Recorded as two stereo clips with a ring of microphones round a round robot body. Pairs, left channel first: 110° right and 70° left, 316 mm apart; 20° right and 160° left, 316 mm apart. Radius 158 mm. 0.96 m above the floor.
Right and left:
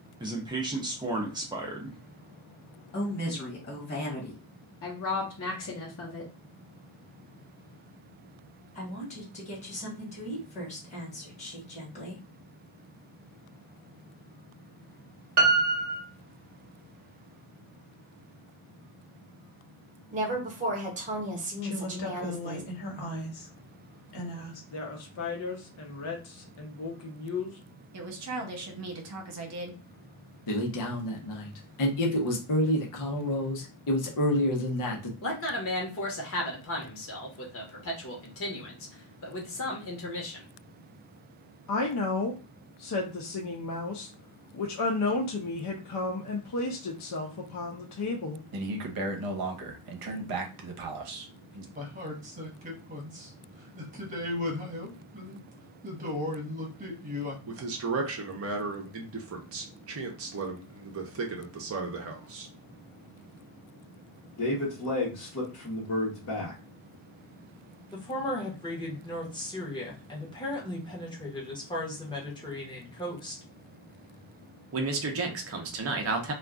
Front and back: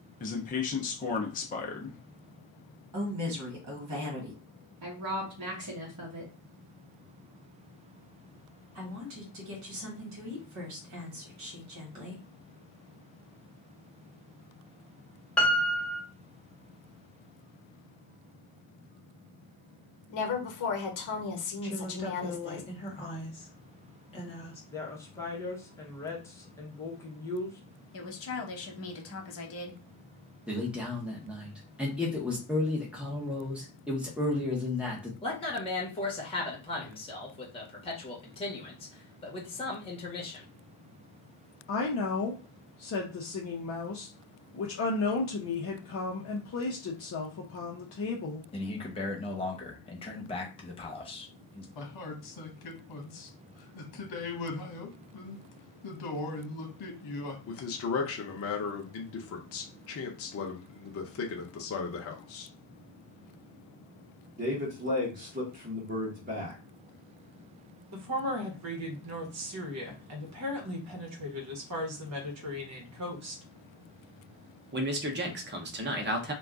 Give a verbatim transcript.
Is impatient scorn expired? O misery, O vanity. I robbed Maxineff of it. I wanted to get you something to eat first, answered she gently. Never before had Tanya seen she such a man as this. She looked up with light in her eyes and asked, There are spiders and rats and walking mules. It was childish of me to talk as I did. They lay down that night, and if it was early that Connell rose, it was earlier than that. that Let not a man force a habit upon himself with a perpetual continuance, but with some intermission. I know, said the Singing Mouse, which unknown to me had come and placed itself upon the table. Then he could bear it no longer, and turned back to the palace. My heart sank at once, and today when I opened the door and looked at you, with his direction a matter of indifference, chance led him into the thicket at the side of the house. David's legs slipped from the bird's back. The former had raided North Syria and apparently penetrated as far as the Mediterranean coast. When Mister Jenks comes tonight, I'll tell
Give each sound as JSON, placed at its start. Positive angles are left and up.
{"t": 0.2, "sound": "a man speaking", "azimuth_deg": 5, "distance_m": 0.5}
{"t": 2.9, "sound": "a woman speaking", "azimuth_deg": -170, "distance_m": 1.6}
{"t": 4.8, "sound": "a woman speaking", "azimuth_deg": -165, "distance_m": 0.9}
{"t": 8.8, "sound": "a woman speaking", "azimuth_deg": 180, "distance_m": 1.4}
{"t": 15.4, "sound": "a piano", "azimuth_deg": 60, "distance_m": 0.6}
{"t": 20.1, "sound": "a woman speaking", "azimuth_deg": 0, "distance_m": 0.9}
{"t": 21.6, "sound": "a woman speaking", "azimuth_deg": -95, "distance_m": 1.2}
{"t": 24.7, "sound": "a woman speaking", "azimuth_deg": -100, "distance_m": 0.9}
{"t": 27.9, "sound": "a woman speaking", "azimuth_deg": 25, "distance_m": 0.9}
{"t": 30.5, "sound": "a man speaking", "azimuth_deg": -115, "distance_m": 0.9}
{"t": 35.2, "sound": "a man speaking", "azimuth_deg": -90, "distance_m": 1.1}
{"t": 41.7, "sound": "a woman speaking", "azimuth_deg": -70, "distance_m": 0.6}
{"t": 48.5, "sound": "a man speaking", "azimuth_deg": 50, "distance_m": 0.8}
{"t": 51.8, "sound": "a man speaking", "azimuth_deg": 0, "distance_m": 1.2}
{"t": 57.5, "sound": "a man speaking", "azimuth_deg": 20, "distance_m": 0.6}
{"t": 64.4, "sound": "a man speaking", "azimuth_deg": -145, "distance_m": 1.1}
{"t": 67.9, "sound": "a woman speaking", "azimuth_deg": 175, "distance_m": 1.1}
{"t": 74.7, "sound": "a man speaking", "azimuth_deg": 105, "distance_m": 0.7}